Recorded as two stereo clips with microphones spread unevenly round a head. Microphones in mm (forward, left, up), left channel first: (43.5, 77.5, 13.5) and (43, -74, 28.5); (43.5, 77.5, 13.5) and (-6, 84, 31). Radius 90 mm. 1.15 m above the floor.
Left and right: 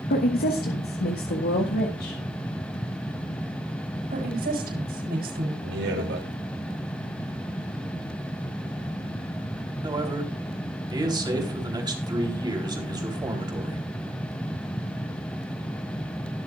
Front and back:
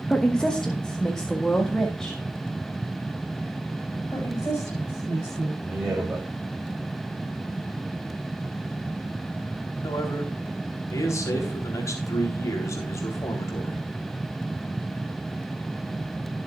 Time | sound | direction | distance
0.1 | a woman speaking | 65° left | 1.2 m
4.1 | a woman speaking | 70° right | 7.5 m
5.6 | a man speaking | 105° right | 3 m
9.8 | a man speaking | 25° right | 3.5 m